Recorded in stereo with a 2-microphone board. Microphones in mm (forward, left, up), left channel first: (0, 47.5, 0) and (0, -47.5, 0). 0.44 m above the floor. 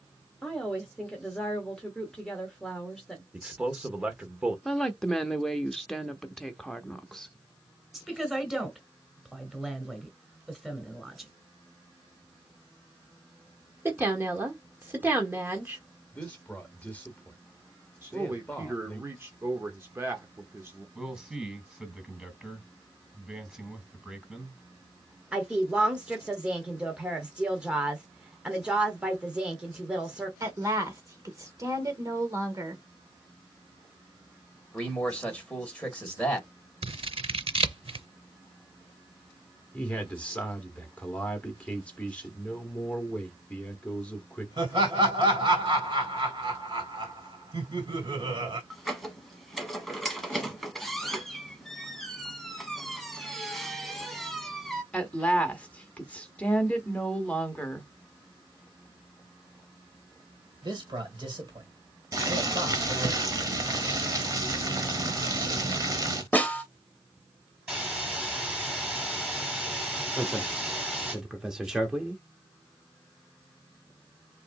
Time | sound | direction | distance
0.4 | a woman speaking | 5° left (ahead or behind) | 1.4 m
3.3 | a man speaking | 10° right (ahead or behind) | 1.3 m
4.7 | a woman speaking | 5° left (ahead or behind) | 0.7 m
7.9 | a woman speaking | 5° right (ahead or behind) | 1.9 m
13.8 | a woman speaking | 20° right (ahead or behind) | 1.3 m
16.1 | a man speaking | 15° left (ahead or behind) | 1.2 m
18.0 | a man speaking | 25° right (ahead or behind) | 0.9 m
20.9 | a man speaking | 5° right (ahead or behind) | 3 m
25.3 | a woman speaking | 10° right (ahead or behind) | 1.0 m
30.4 | a woman speaking | 35° right (ahead or behind) | 1.3 m
34.7 | a man speaking | 15° left (ahead or behind) | 2 m
36.8 | scissors | 70° right (ahead or behind) | 0.5 m
39.7 | a man speaking | 15° left (ahead or behind) | 1.5 m
44.6 | laughter | 60° right (ahead or behind) | 2.5 m
48.7 | a squeak | 5° left (ahead or behind) | 1.0 m
54.9 | a woman speaking | 15° left (ahead or behind) | 1.2 m
60.6 | a man speaking | 55° right (ahead or behind) | 2 m
62.1 | boiling | 40° right (ahead or behind) | 1.0 m
66.3 | a snare drum | 20° left (ahead or behind) | 0.7 m
67.7 | a hiss | 15° right (ahead or behind) | 1.8 m
70.2 | a man speaking | 5° right (ahead or behind) | 0.9 m